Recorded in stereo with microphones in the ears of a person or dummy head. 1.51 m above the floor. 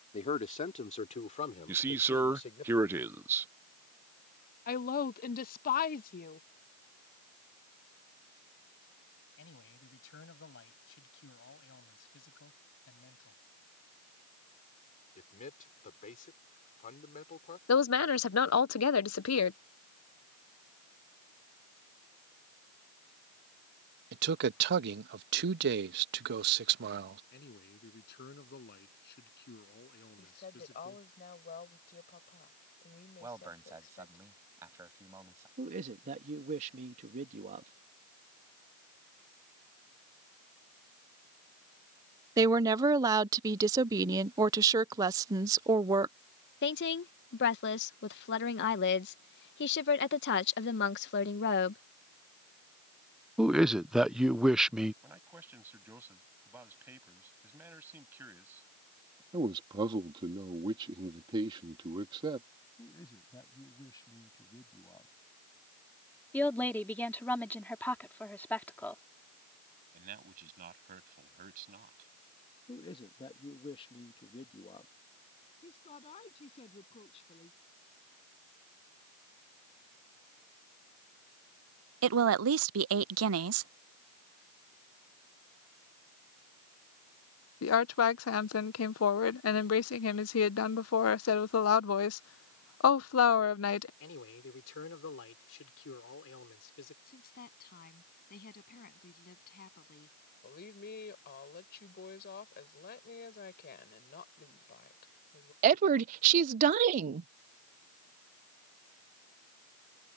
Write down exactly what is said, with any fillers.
They heard a sentence or two from him. You see, sir, here it is. I loathe and despise you. Anyway, the return of the light should cure all ailments, physical and mental. Admit the basic, fundamental part? Those manners have not altogether disappeared. It took a tugging of two days to go six miles. Anyway, the return of the light should cure all ailments. He said that all is now well with dear Papa. And we may well, Burns said suddenly, after a few moments. Who is it that you wish me to rid you of? They were never allowed to be disobedient or to shirk lessons or work. Fainting, breathless, with fluttering eyelids, he shivered at the touch of the monk's floating robe. Who is it that you wish me? When I questioned Sir Joseph about his papers, his manner seemed curious. I was puzzled to know which invitation to accept. Who is it that you wish me to rid you of? The old lady began to rummage in her pocket for her spectacle. And that which is not hurtful hurts not. Who is it that you wish me to rid you of? It's not I, she said reproachfully. It will at least be eight guineas. The Archwax Hampton came forward, and embracing him as he had done before, said with a loud voice, "O flower of night!" Anyway, the return of the light should cure all ailments physically. Since that time, they had apparently lived happily. Believe me, I'll let you boys off as lightly as I can, and not moved by it. Edward, she's dying!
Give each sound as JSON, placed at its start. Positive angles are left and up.
{"t": 0.1, "sound": "a man speaking", "side_deg": 45}
{"t": 1.7, "sound": "a man speaking", "side_deg": -20}
{"t": 4.7, "sound": "a woman speaking", "side_deg": 45}
{"t": 9.4, "sound": "a man speaking", "side_deg": 65}
{"t": 15.2, "sound": "a man speaking", "side_deg": 50}
{"t": 17.7, "sound": "a woman speaking", "side_deg": 85}
{"t": 24.1, "sound": "a man speaking", "side_deg": -60}
{"t": 27.3, "sound": "a man speaking", "side_deg": 50}
{"t": 30.2, "sound": "a woman speaking", "side_deg": 40}
{"t": 33.2, "sound": "a man speaking", "side_deg": -20}
{"t": 35.6, "sound": "a man speaking", "side_deg": -45}
{"t": 42.4, "sound": "a woman speaking", "side_deg": -25}
{"t": 46.6, "sound": "a woman speaking", "side_deg": 55}
{"t": 53.4, "sound": "a man speaking", "side_deg": 5}
{"t": 55.0, "sound": "a man speaking", "side_deg": -15}
{"t": 59.3, "sound": "a man speaking", "side_deg": -30}
{"t": 62.8, "sound": "a man speaking", "side_deg": 15}
{"t": 66.3, "sound": "a woman speaking", "side_deg": 5}
{"t": 69.9, "sound": "a man speaking", "side_deg": -55}
{"t": 72.7, "sound": "a man speaking", "side_deg": 20}
{"t": 75.6, "sound": "a woman speaking", "side_deg": 30}
{"t": 82.0, "sound": "a woman speaking", "side_deg": -80}
{"t": 87.6, "sound": "a woman speaking", "side_deg": 75}
{"t": 94.0, "sound": "a man speaking", "side_deg": 70}
{"t": 97.0, "sound": "a woman speaking", "side_deg": 45}
{"t": 100.4, "sound": "a woman speaking", "side_deg": 50}
{"t": 105.6, "sound": "a woman speaking", "side_deg": -50}